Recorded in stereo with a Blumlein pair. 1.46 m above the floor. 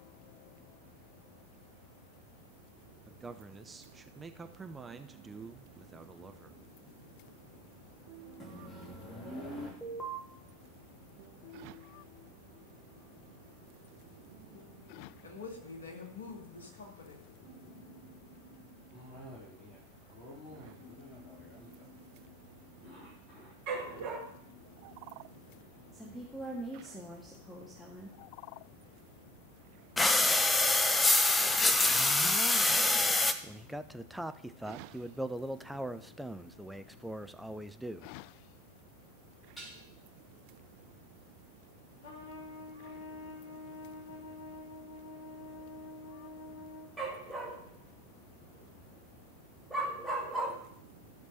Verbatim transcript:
A governess should make up her mind to do without a lover. And with me they have moved this company. Madre mía, ¿cómo me duele la garganta? Some people are made so, I suppose, Helen. When he got to the top, he thought he would build a little tower of stones, the way explorers always do.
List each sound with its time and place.
3.1 s a man speaking: 15° right, 0.5 m
8.4 s a microwave: 15° left, 2.5 m
9.8 s an alarm: 5° left, 1.2 m
15.2 s a woman speaking: 65° left, 2 m
18.9 s a cough: 35° left, 3 m
23.7 s a dog barking: 45° right, 5 m
25.9 s a woman speaking: 5° left, 1.7 m
30.0 s breathing: 10° left, 0.7 m
33.4 s a man speaking: 5° right, 0.5 m
39.6 s dishes clattering: 10° left, 5.5 m
42.0 s a trumpet: 55° left, 1.5 m
47.0 s a dog barking: 5° right, 2.5 m